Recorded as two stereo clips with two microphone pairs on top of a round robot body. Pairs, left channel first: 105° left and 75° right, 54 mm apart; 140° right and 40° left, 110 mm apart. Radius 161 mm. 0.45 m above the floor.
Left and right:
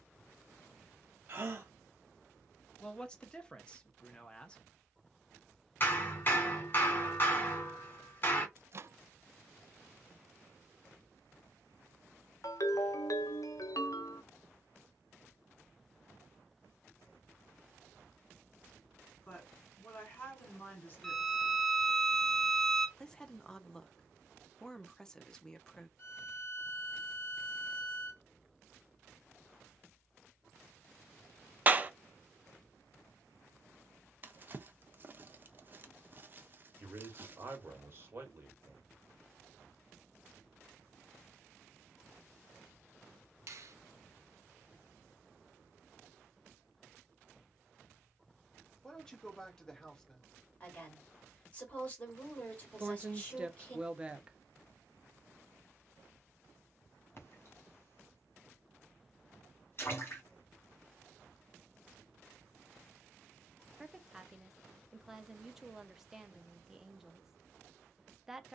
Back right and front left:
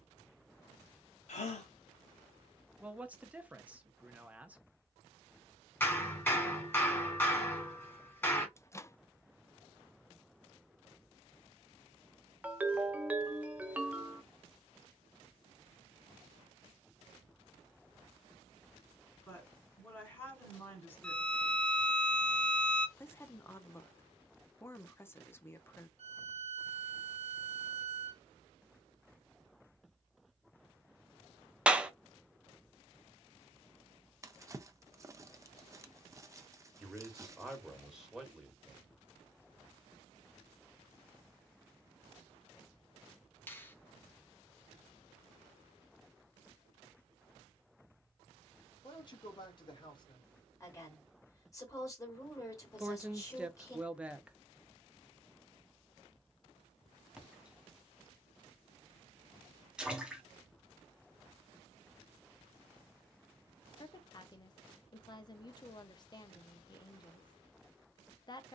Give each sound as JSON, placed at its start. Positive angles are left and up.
{"t": 1.3, "sound": "a gasp", "azimuth_deg": -125, "distance_m": 0.8}
{"t": 2.8, "sound": "a man speaking", "azimuth_deg": 95, "distance_m": 1.0}
{"t": 5.8, "sound": "hammering", "azimuth_deg": 150, "distance_m": 2.0}
{"t": 8.6, "sound": "a microwave", "azimuth_deg": -80, "distance_m": 0.5}
{"t": 12.4, "sound": "a ringtone", "azimuth_deg": 115, "distance_m": 0.6}
{"t": 19.3, "sound": "a woman speaking", "azimuth_deg": 150, "distance_m": 2.5}
{"t": 21.0, "sound": "a violin", "azimuth_deg": 135, "distance_m": 0.8}
{"t": 23.0, "sound": "a woman speaking", "azimuth_deg": 155, "distance_m": 0.8}
{"t": 26.0, "sound": "a violin", "azimuth_deg": 60, "distance_m": 1.2}
{"t": 31.7, "sound": "a clap", "azimuth_deg": -15, "distance_m": 0.7}
{"t": 34.2, "sound": "a drawer", "azimuth_deg": -15, "distance_m": 0.6}
{"t": 36.8, "sound": "a man speaking", "azimuth_deg": -35, "distance_m": 1.7}
{"t": 43.5, "sound": "a finger snap", "azimuth_deg": -65, "distance_m": 0.9}
{"t": 48.8, "sound": "a man speaking", "azimuth_deg": 175, "distance_m": 1.8}
{"t": 50.6, "sound": "a woman speaking", "azimuth_deg": 160, "distance_m": 2.5}
{"t": 52.8, "sound": "a woman speaking", "azimuth_deg": 10, "distance_m": 0.7}
{"t": 57.2, "sound": "a splash", "azimuth_deg": 120, "distance_m": 1.6}
{"t": 63.8, "sound": "a woman speaking", "azimuth_deg": -170, "distance_m": 0.9}